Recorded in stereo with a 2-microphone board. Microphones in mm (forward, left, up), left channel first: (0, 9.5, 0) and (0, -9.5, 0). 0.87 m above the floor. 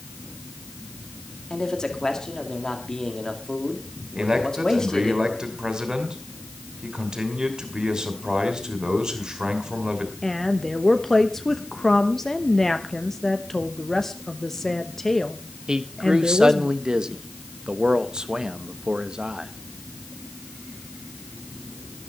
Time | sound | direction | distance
1.5 | a man speaking | 40° left (ahead or behind) | 2 m
4.2 | a man speaking | 45° right (ahead or behind) | 3 m
10.2 | a woman speaking | 25° left (ahead or behind) | 0.8 m
15.7 | a man speaking | 45° right (ahead or behind) | 1.0 m